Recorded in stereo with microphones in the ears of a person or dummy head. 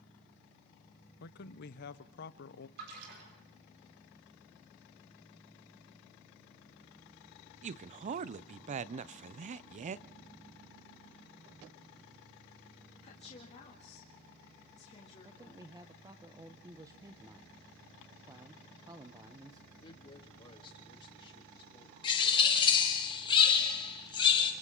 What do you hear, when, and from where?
1.2 s a man speaking: 55° left (ahead or behind), 0.9 m
2.8 s a splash: 60° right (ahead or behind), 8.5 m
7.6 s a man speaking: 40° right (ahead or behind), 0.5 m
13.0 s a woman speaking: 35° left (ahead or behind), 2.5 m
15.2 s a man speaking: 20° right (ahead or behind), 0.8 m
19.7 s a man speaking: 30° left (ahead or behind), 3 m
22.0 s a bird: 25° left (ahead or behind), 2 m